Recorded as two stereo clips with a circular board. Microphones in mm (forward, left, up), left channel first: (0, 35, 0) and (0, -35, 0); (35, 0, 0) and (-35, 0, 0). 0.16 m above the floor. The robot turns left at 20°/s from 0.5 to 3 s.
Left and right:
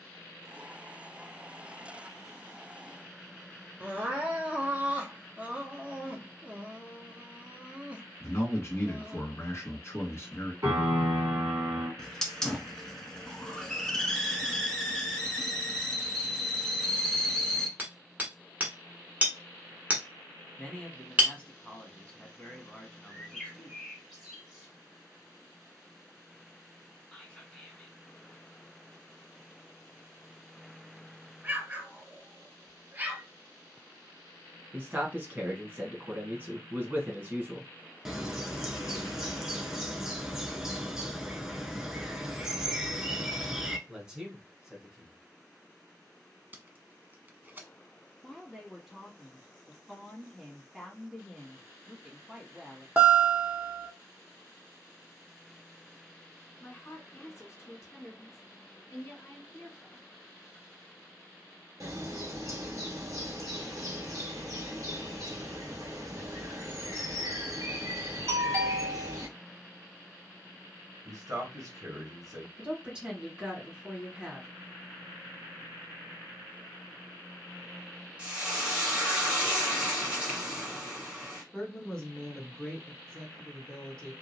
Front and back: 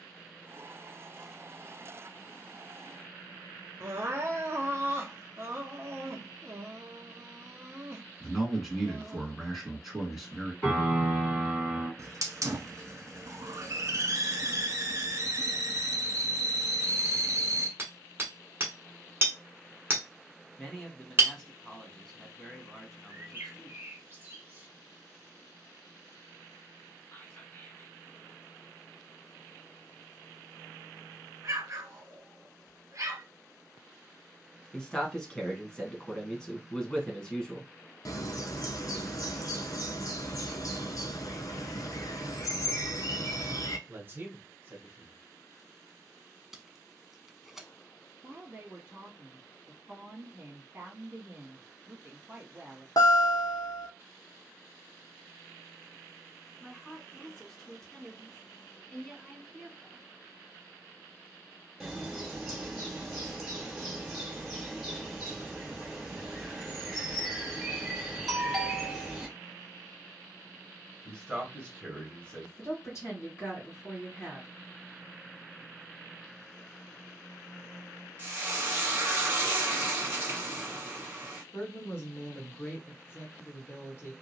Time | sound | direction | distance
3.8 | crying | 155° right | 0.8 m
8.2 | a man speaking | 95° left | 1.7 m
10.6 | a piano | 70° right | 2 m
12.0 | a hiss | 170° left | 0.7 m
17.8 | hammering | 145° right | 1.0 m
20.6 | a man speaking | 60° left | 1.0 m
23.1 | a bird | 175° right | 1.6 m
27.1 | whispering | 20° left | 1.4 m
31.4 | an explosion | 150° right | 1.1 m
34.7 | a man speaking | 65° right | 1.1 m
38.0 | a bird | 10° right | 0.6 m
43.9 | a man speaking | 165° right | 1.3 m
46.5 | tape being pulled | 100° right | 0.6 m
48.2 | a woman speaking | 175° left | 1.1 m
53.0 | a guitar | 20° right | 1.2 m
56.6 | a woman speaking | 70° left | 2.0 m
61.8 | a bird | 90° right | 1.9 m
68.3 | a doorbell | 90° right | 2.0 m
71.0 | a man speaking | 75° right | 1.7 m
72.6 | a woman speaking | 25° right | 2 m
78.2 | frying | 155° right | 1.7 m
81.5 | a woman speaking | 20° left | 1.3 m